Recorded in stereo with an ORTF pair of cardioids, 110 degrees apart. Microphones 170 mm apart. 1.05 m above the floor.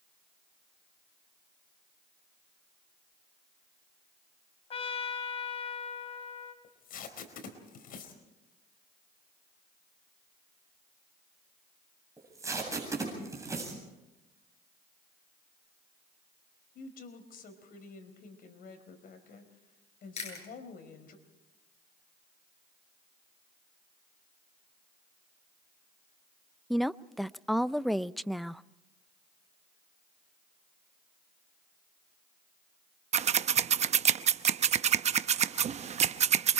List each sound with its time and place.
4.7 s a trumpet: 35° left, 3 m
6.6 s tape being pulled: 55° left, 4.5 m
12.2 s tape being pulled: 20° right, 8 m
16.8 s a woman speaking: 60° left, 4.5 m
20.2 s chewing: 40° left, 8.5 m
26.7 s a woman speaking: straight ahead, 0.5 m
33.1 s scissors: 40° right, 0.8 m